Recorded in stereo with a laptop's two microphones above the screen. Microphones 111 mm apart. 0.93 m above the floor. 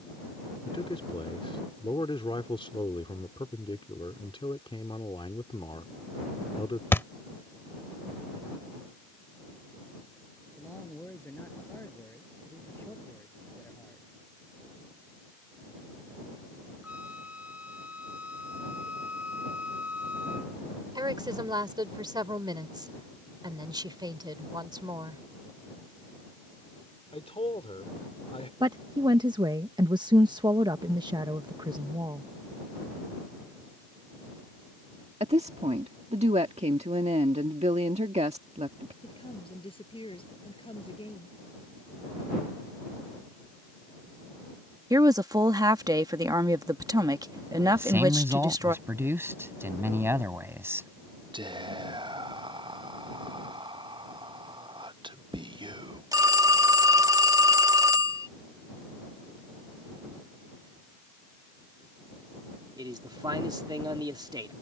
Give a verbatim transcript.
He took his place, lowered his rifle slowly from the perpendicular until it came on a line with the mark, held it... Long words are not hard words, it is the short words that are hard. Paroxysm lasted for several minutes, and then she fainted once more. I told her I... But he went his way and was soon swallowed up in the shadow of the prison wall. At this point, the duet came to an end, and Billy and her guest left the... It comes and disappears and comes again. Here was a full half day for the Army of the Potomac, enough in which to destroy... Same result was produced in many other ways. Dare to be you. It is the finest thing on the estate.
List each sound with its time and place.
0.7 s a man speaking: 50° left (ahead or behind)
6.9 s a thud: 20° left (ahead or behind)
10.6 s a man speaking: 20° left (ahead or behind)
16.8 s a flute: 15° right (ahead or behind)
20.9 s a woman speaking: 40° right (ahead or behind)
27.1 s a man speaking: 65° left (ahead or behind)
28.6 s a woman speaking: 40° right (ahead or behind)
35.2 s a woman speaking: 75° right (ahead or behind)
39.0 s a woman speaking: 55° left (ahead or behind)
44.9 s a woman speaking: 35° right (ahead or behind)
47.8 s a man speaking: 20° right (ahead or behind)
51.3 s whispering: 50° right (ahead or behind)
56.1 s a phone ringing: 35° right (ahead or behind)
62.8 s a man speaking: 40° right (ahead or behind)